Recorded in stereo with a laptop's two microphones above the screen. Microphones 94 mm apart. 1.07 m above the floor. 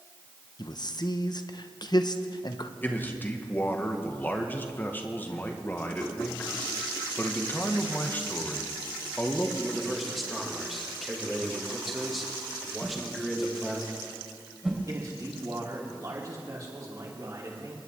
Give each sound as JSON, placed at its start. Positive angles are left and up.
{"t": 0.6, "sound": "a man speaking", "side_deg": 45, "distance_m": 0.8}
{"t": 2.8, "sound": "a man speaking", "side_deg": 20, "distance_m": 1.1}
{"t": 9.6, "sound": "a man speaking", "side_deg": 0, "distance_m": 1.5}
{"t": 12.8, "sound": "a whoosh", "side_deg": 0, "distance_m": 3.5}
{"t": 14.9, "sound": "a man speaking", "side_deg": -40, "distance_m": 2.5}